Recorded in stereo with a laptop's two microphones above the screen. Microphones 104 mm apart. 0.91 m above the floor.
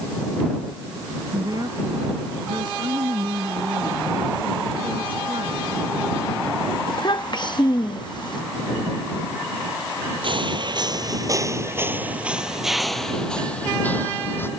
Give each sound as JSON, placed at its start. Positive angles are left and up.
{"t": 1.3, "sound": "a woman speaking", "side_deg": -40}
{"t": 6.9, "sound": "a child speaking", "side_deg": 45}
{"t": 10.2, "sound": "footsteps", "side_deg": -55}